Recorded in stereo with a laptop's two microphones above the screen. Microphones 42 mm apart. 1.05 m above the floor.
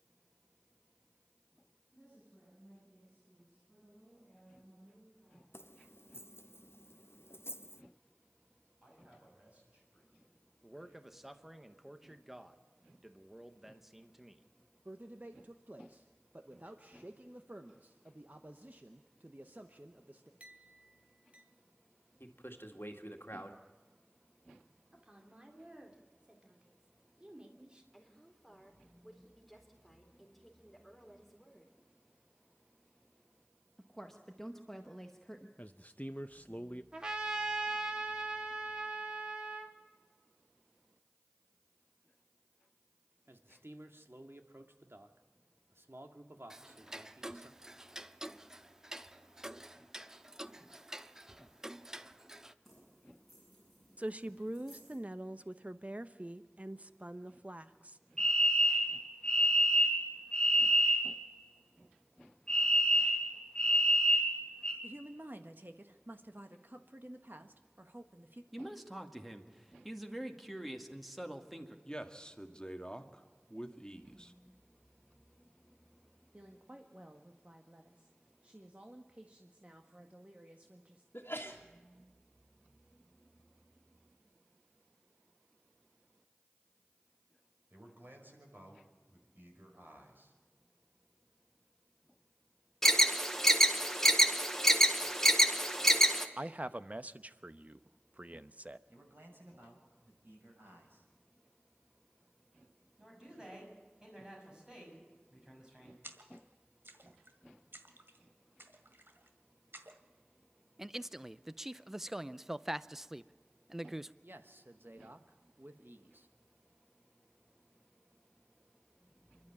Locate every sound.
1.9 s a woman speaking: 15° right (ahead or behind), 10 m; by 5.4 s 5° left (ahead or behind), 12 m
5.5 s keys jangling: 80° left, 0.5 m
8.8 s a man speaking: 35° right (ahead or behind), 7.5 m
10.6 s a man speaking: 5° right (ahead or behind), 0.9 m
14.8 s a man speaking: 45° right (ahead or behind), 0.8 m
20.4 s a clink: 30° right (ahead or behind), 2.5 m
22.2 s a man speaking: 70° left (ahead or behind), 1.9 m
24.9 s a woman speaking: 25° right (ahead or behind), 2.5 m
27.9 s a woman speaking: centre (ahead or behind), 4 m
33.8 s a woman speaking: 10° left (ahead or behind), 0.8 m
35.6 s a man speaking: 40° left (ahead or behind), 0.6 m
36.9 s a trumpet: 20° right (ahead or behind), 2.5 m
43.3 s a man speaking: 75° right (ahead or behind), 1.8 m
46.5 s ticking: 15° right (ahead or behind), 0.6 m
52.6 s keys jangling: 5° right (ahead or behind), 8 m
54.0 s a woman speaking: 35° right (ahead or behind), 1.0 m
58.2 s a fire alarm: 15° left (ahead or behind), 4 m
64.8 s a woman speaking: 50° right (ahead or behind), 1.5 m
68.5 s a man speaking: centre (ahead or behind), 2 m
71.8 s a man speaking: 20° left (ahead or behind), 1.8 m
76.3 s a woman speaking: 35° right (ahead or behind), 1.7 m
81.1 s a sneeze: 65° left (ahead or behind), 1.9 m
87.7 s a man speaking: 55° right (ahead or behind), 6 m
92.8 s an alarm: 10° left (ahead or behind), 1.4 m
96.4 s a man speaking: 35° right (ahead or behind), 0.8 m
98.9 s a man speaking: 65° right (ahead or behind), 7.5 m
103.0 s a man speaking: 20° right (ahead or behind), 6 m
106.0 s a splash: 65° right (ahead or behind), 1.7 m
110.8 s a man speaking: 5° right (ahead or behind), 0.5 m
114.2 s a man speaking: 60° right (ahead or behind), 1.4 m